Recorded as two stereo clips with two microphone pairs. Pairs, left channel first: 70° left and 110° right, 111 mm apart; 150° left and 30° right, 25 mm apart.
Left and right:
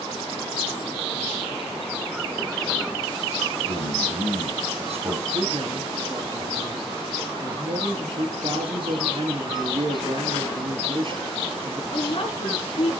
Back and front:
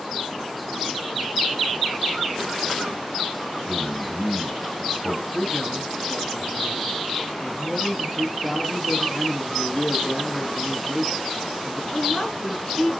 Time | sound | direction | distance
3.7 | a man speaking | 130° right | 9 m
5.3 | a man speaking | 130° right | 2 m
11.9 | a woman speaking | 85° left | 3 m